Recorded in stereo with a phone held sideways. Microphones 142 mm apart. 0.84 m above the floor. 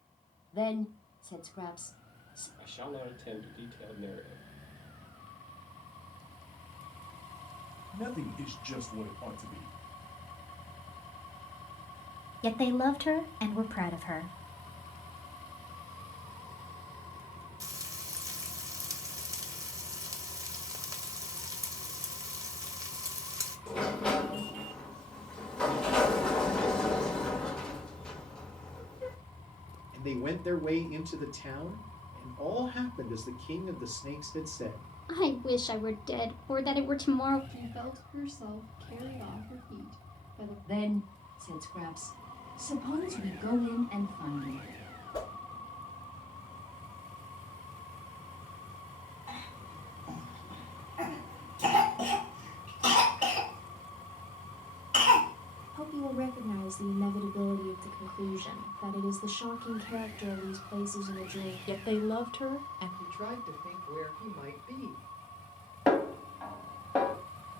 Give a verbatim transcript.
Then, said Scraps, I shall not attempt a detailed narrative. Nothing is just what it ought to be. Yet they loved her and were proud of her. And they went their way into the town, and all happened as the king of the snakes had said. I wish I were dead, or that it were tomorrow. She felt herself carried off her feet. By the... Then, said Scraps, suppose we go in and find him. Hope you will recognize the inevitability of the conclusion, that it is the shocking character of these places in a dream. Yet they loved her, and he tried to think where he might be.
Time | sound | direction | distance
0.5 | a woman speaking | 30° left (ahead or behind) | 0.7 m
2.6 | a man speaking | 45° right (ahead or behind) | 2 m
7.9 | a man speaking | 10° left (ahead or behind) | 1.0 m
12.4 | a woman speaking | 15° left (ahead or behind) | 0.8 m
17.6 | frying | 25° right (ahead or behind) | 0.6 m
23.7 | a sliding door | 5° left (ahead or behind) | 0.6 m
29.9 | a man speaking | 50° right (ahead or behind) | 1.7 m
35.1 | a woman speaking | 30° left (ahead or behind) | 0.6 m
37.5 | a woman speaking | 70° right (ahead or behind) | 2 m
40.6 | a woman speaking | 70° right (ahead or behind) | 2 m
45.1 | a whoosh | 25° left (ahead or behind) | 0.7 m
49.3 | a cough | 60° right (ahead or behind) | 2 m
55.8 | a woman speaking | 15° right (ahead or behind) | 1.0 m
61.7 | a woman speaking | 35° left (ahead or behind) | 0.5 m
63.0 | a woman speaking | 65° right (ahead or behind) | 2 m
65.9 | a snare drum | 5° right (ahead or behind) | 1.2 m